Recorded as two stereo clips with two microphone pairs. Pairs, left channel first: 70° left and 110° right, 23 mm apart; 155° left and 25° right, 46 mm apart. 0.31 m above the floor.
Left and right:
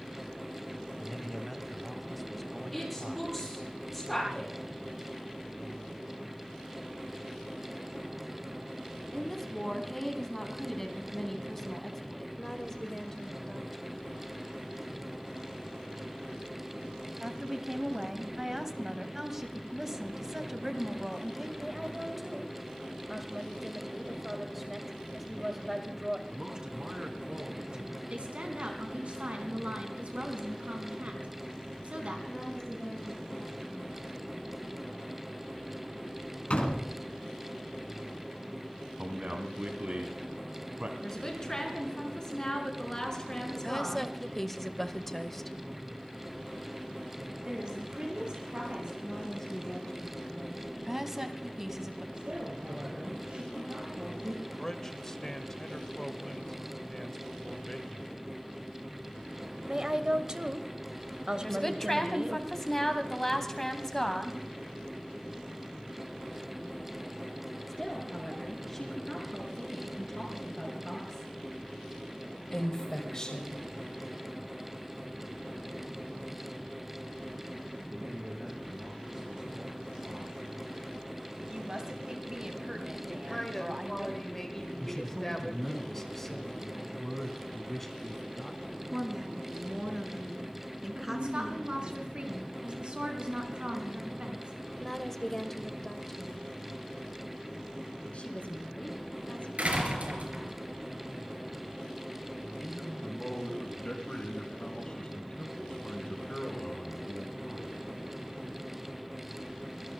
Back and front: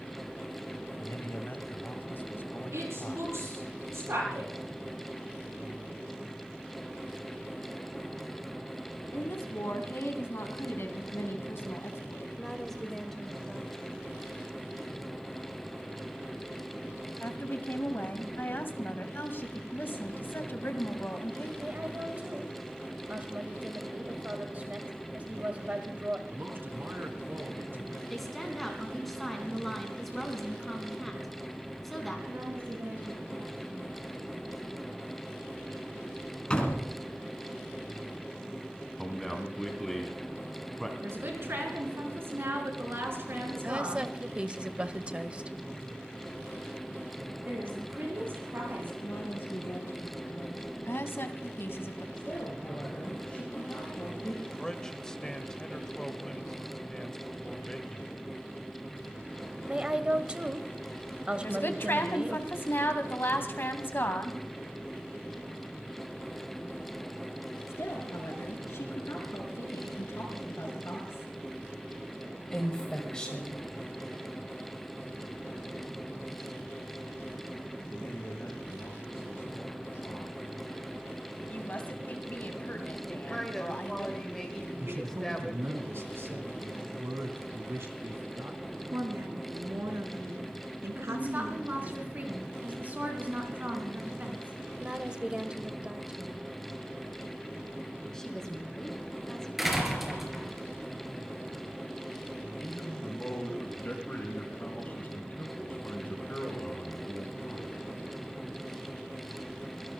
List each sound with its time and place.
1.0 s a man speaking: 150° left, 1.6 m
2.7 s a woman speaking: 15° right, 9.5 m
9.1 s a woman speaking: 140° left, 2.5 m
12.4 s a woman speaking: 85° left, 1.4 m
17.2 s a woman speaking: straight behind, 1.8 m
21.6 s a woman speaking: 30° right, 1.6 m
26.3 s a man speaking: 60° right, 3 m
28.1 s a woman speaking: 115° right, 4 m
32.3 s a woman speaking: 5° left, 3.5 m
36.5 s a door slam: 90° left, 3 m
39.0 s a man speaking: 120° right, 2 m
41.0 s a woman speaking: 5° left, 4.5 m
43.6 s a woman speaking: 10° left, 1.0 m
47.5 s a woman speaking: 60° right, 8 m
49.0 s a woman speaking: 130° left, 3 m
50.8 s a woman speaking: 175° left, 2.0 m
52.1 s a woman speaking: 140° right, 6.5 m
54.5 s a man speaking: 95° left, 1.2 m
59.7 s a woman speaking: 75° right, 1.1 m
61.4 s a woman speaking: 135° left, 2.5 m
67.7 s a woman speaking: 145° left, 4.5 m
72.5 s a woman speaking: 95° left, 1.8 m
77.9 s a man speaking: 150° right, 5 m
81.5 s a woman speaking: 165° right, 2.5 m
83.1 s a man speaking: 90° left, 1.5 m
84.8 s a man speaking: 5° right, 2.5 m
88.9 s a woman speaking: 35° right, 3 m
91.0 s a woman speaking: 75° right, 4 m
94.8 s a woman speaking: 20° left, 1.3 m
98.1 s a woman speaking: 80° left, 4 m
99.6 s a door slam: 110° right, 4 m
102.6 s a man speaking: 105° left, 4.5 m